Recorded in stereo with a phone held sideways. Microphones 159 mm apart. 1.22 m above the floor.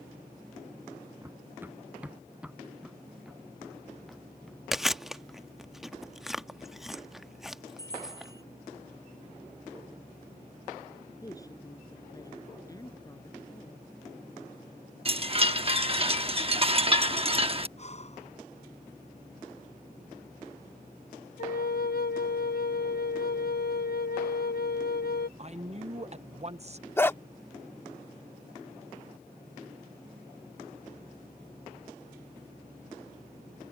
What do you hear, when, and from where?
1.2 s running footsteps: 15° right (ahead or behind); by 5.5 s 5° left (ahead or behind)
4.7 s chewing: 5° right (ahead or behind)
7.8 s a bell: 20° right (ahead or behind)
11.2 s a woman speaking: 20° left (ahead or behind)
15.1 s a chime: 40° right (ahead or behind)
17.8 s breathing: 45° left (ahead or behind)
21.4 s a flute: 80° left
25.4 s a man speaking: 45° right (ahead or behind)
27.0 s a dog barking: 15° left (ahead or behind)